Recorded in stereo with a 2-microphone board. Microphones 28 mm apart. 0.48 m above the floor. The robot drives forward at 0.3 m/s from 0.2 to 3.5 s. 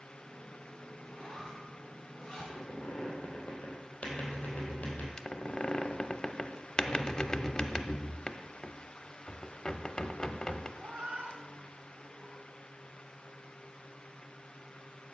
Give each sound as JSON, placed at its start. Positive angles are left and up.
{"t": 1.0, "sound": "a zipper", "side_deg": 15, "distance_m": 4.0}
{"t": 2.4, "sound": "a squeak", "side_deg": 60, "distance_m": 3.0}
{"t": 5.2, "sound": "a squeak", "side_deg": 30, "distance_m": 0.6}
{"t": 10.8, "sound": "a cat meowing", "side_deg": -70, "distance_m": 1.0}